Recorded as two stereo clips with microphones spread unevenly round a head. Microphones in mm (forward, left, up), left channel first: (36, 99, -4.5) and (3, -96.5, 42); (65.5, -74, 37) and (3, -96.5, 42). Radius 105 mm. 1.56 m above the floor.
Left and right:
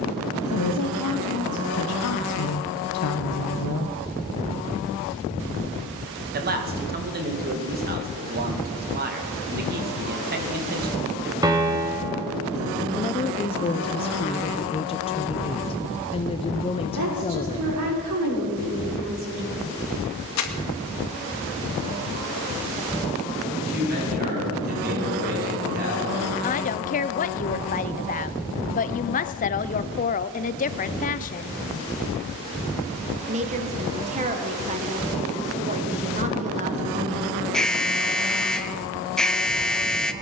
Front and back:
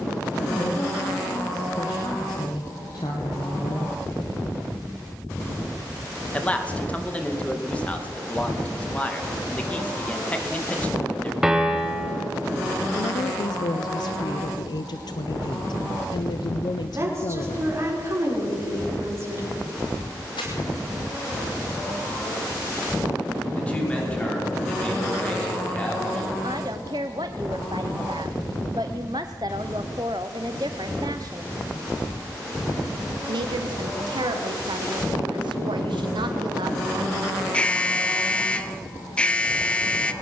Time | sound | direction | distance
0.5 | a woman speaking | 80° left | 1.0 m
6.3 | a man speaking | 50° right | 2.5 m
11.4 | a piano | 95° right | 1.4 m
12.9 | a woman speaking | 10° left | 0.5 m
16.9 | a woman speaking | 110° right | 6 m
20.4 | crumpling | 75° left | 1.7 m
23.6 | a man speaking | 50° right | 4.5 m
26.4 | a woman speaking | 140° left | 0.5 m
33.3 | a woman speaking | 160° right | 1.6 m
37.5 | an alarm | 40° left | 0.7 m